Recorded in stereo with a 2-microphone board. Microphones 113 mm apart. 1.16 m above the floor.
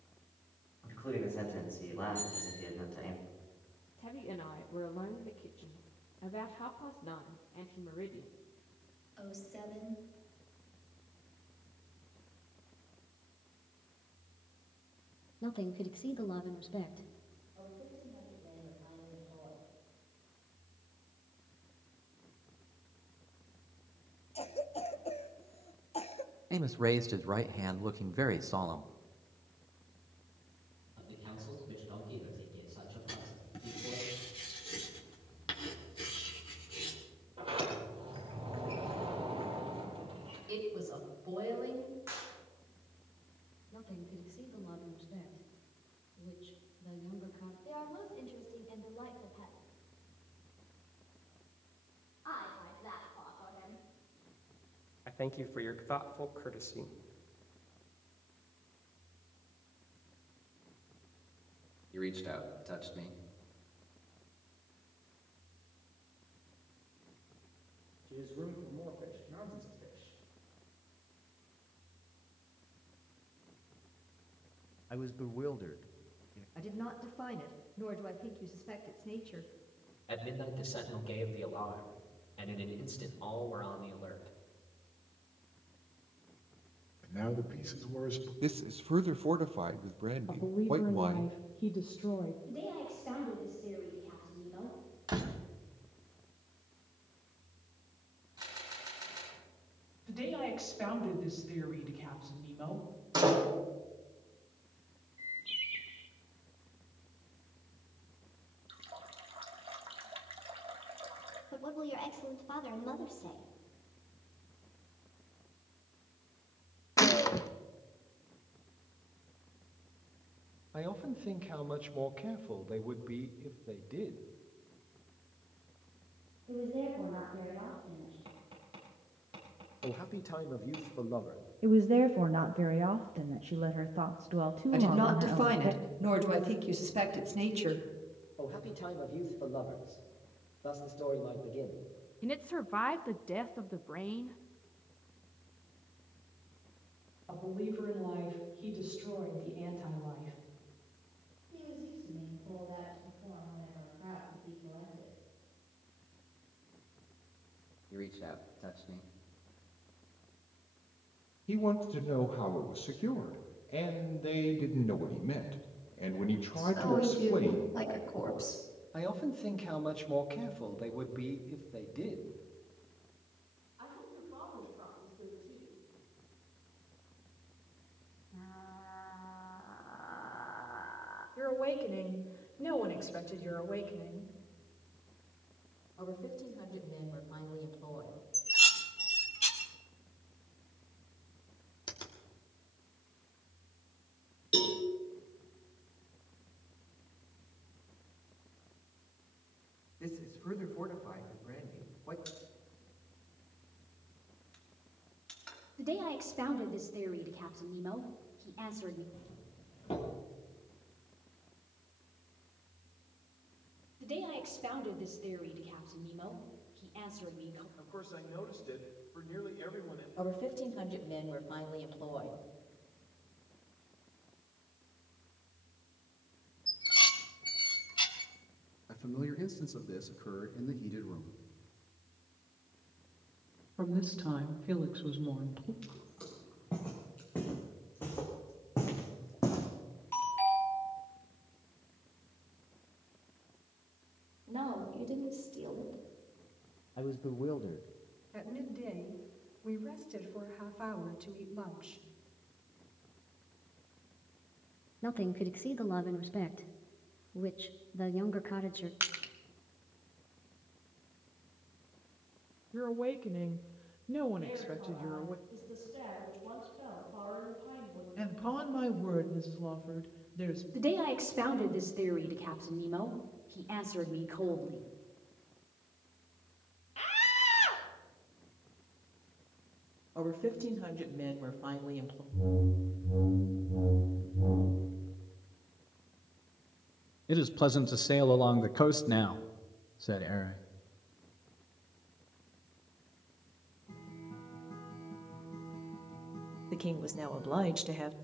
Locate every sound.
0.8 s a man speaking: 20° left (ahead or behind), 9 m; by 3.1 s 10° left (ahead or behind), 8 m
2.1 s a bicycle bell: 15° left (ahead or behind), 4.5 m
4.0 s a woman speaking: 65° left (ahead or behind), 1.1 m
9.2 s a woman speaking: centre (ahead or behind), 5.5 m
15.4 s a woman speaking: 50° left (ahead or behind), 1.2 m
17.6 s a woman speaking: 50° right (ahead or behind), 6 m
24.4 s a cough: 65° left (ahead or behind), 0.8 m
26.5 s a man speaking: 30° right (ahead or behind), 0.6 m
31.0 s a man speaking: 40° right (ahead or behind), 10 m
33.1 s writing: 55° left (ahead or behind), 2.5 m
37.4 s a sliding door: 60° right (ahead or behind), 5 m
40.5 s a woman speaking: 30° right (ahead or behind), 7 m
42.1 s a clap: 25° right (ahead or behind), 8.5 m
43.7 s a woman speaking: 70° left (ahead or behind), 5 m
47.6 s a woman speaking: 70° left (ahead or behind), 5 m
52.2 s a woman speaking: 35° left (ahead or behind), 3 m
55.1 s a man speaking: 20° left (ahead or behind), 1.2 m
61.9 s a man speaking: 5° left (ahead or behind), 3 m
68.1 s a man speaking: 45° right (ahead or behind), 2.5 m
74.9 s a man speaking: 15° left (ahead or behind), 0.6 m
76.5 s a woman speaking: 10° left (ahead or behind), 1.4 m
80.1 s a man speaking: 65° left (ahead or behind), 4.5 m
87.0 s a man speaking: 20° left (ahead or behind), 2.5 m
88.4 s a man speaking: 60° right (ahead or behind), 0.6 m
90.3 s a woman speaking: 45° left (ahead or behind), 1.0 m
92.5 s a woman speaking: 5° left (ahead or behind), 5.5 m
95.1 s a door slam: 40° right (ahead or behind), 1.5 m
98.4 s a camera shutter: 35° right (ahead or behind), 9 m
100.1 s a woman speaking: centre (ahead or behind), 7 m
103.1 s a door slam: 40° right (ahead or behind), 3 m
105.2 s a bird: 70° left (ahead or behind), 1.9 m
108.7 s a running tap: 60° right (ahead or behind), 1.5 m
111.5 s a woman speaking: 55° left (ahead or behind), 2.5 m
117.0 s a gunshot: 30° left (ahead or behind), 0.7 m
120.7 s a man speaking: 10° right (ahead or behind), 1.4 m
126.5 s a woman speaking: 60° right (ahead or behind), 9.5 m
128.2 s tapping: 60° right (ahead or behind), 6 m
129.8 s a man speaking: 25° left (ahead or behind), 1.1 m
131.6 s a woman speaking: 85° right, 0.7 m
134.7 s a woman speaking: 75° right (ahead or behind), 2.5 m
138.4 s a man speaking: 70° left (ahead or behind), 3 m
142.2 s a woman speaking: 10° left (ahead or behind), 0.5 m
147.3 s a woman speaking: 10° right (ahead or behind), 6.5 m
151.5 s a woman speaking: 45° right (ahead or behind), 9 m
157.9 s a man speaking: 35° left (ahead or behind), 1.0 m
161.5 s a man speaking: 65° left (ahead or behind), 1.3 m
166.6 s a woman speaking: 30° left (ahead or behind), 4.5 m
168.9 s a man speaking: 5° left (ahead or behind), 2 m
173.8 s a woman speaking: 50° right (ahead or behind), 9 m
178.3 s frying: 30° left (ahead or behind), 1.8 m
181.4 s a woman speaking: 30° left (ahead or behind), 4 m
186.0 s a woman speaking: 35° left (ahead or behind), 5 m
188.3 s dishes clattering: 70° left (ahead or behind), 1.6 m
191.9 s a finger snap: 45° left (ahead or behind), 1.6 m
194.5 s a cowbell: 50° left (ahead or behind), 3.5 m
200.0 s a man speaking: 20° left (ahead or behind), 4 m
202.2 s a pop: 5° left (ahead or behind), 3.5 m
205.8 s a woman speaking: 25° right (ahead or behind), 2.5 m
209.1 s a doorbell: 70° left (ahead or behind), 3 m
214.0 s a woman speaking: 85° right, 3 m
217.8 s a man speaking: 45° left (ahead or behind), 4.5 m
220.2 s a woman speaking: 60° left (ahead or behind), 3 m
226.7 s dishes clattering: 45° left (ahead or behind), 1.1 m
228.9 s a man speaking: 35° left (ahead or behind), 1.5 m
233.8 s a woman speaking: 15° right (ahead or behind), 2 m
235.8 s footsteps: 10° left (ahead or behind), 5 m; by 239.7 s 30° left (ahead or behind), 3.5 m
240.1 s a doorbell: 20° left (ahead or behind), 6 m
244.5 s a woman speaking: 80° right, 5 m
247.0 s a man speaking: 55° left (ahead or behind), 0.6 m
248.3 s a woman speaking: 5° right (ahead or behind), 2.5 m
255.0 s a woman speaking: 15° left (ahead or behind), 1.0 m
259.0 s crushing: 20° right (ahead or behind), 1.0 m
262.7 s a woman speaking: 5° right (ahead or behind), 0.6 m
264.4 s a woman speaking: 70° right (ahead or behind), 9 m
268.2 s a woman speaking: 10° left (ahead or behind), 1.9 m
270.7 s a woman speaking: 25° right (ahead or behind), 2.5 m
277.0 s a scream: 75° left (ahead or behind), 1.4 m
280.1 s a woman speaking: 20° right (ahead or behind), 2 m
282.3 s a whoosh: 40° right (ahead or behind), 3 m
287.3 s a man speaking: 35° left (ahead or behind), 0.6 m
293.9 s a guitar: 35° left (ahead or behind), 6 m
296.7 s a woman speaking: 5° right (ahead or behind), 0.9 m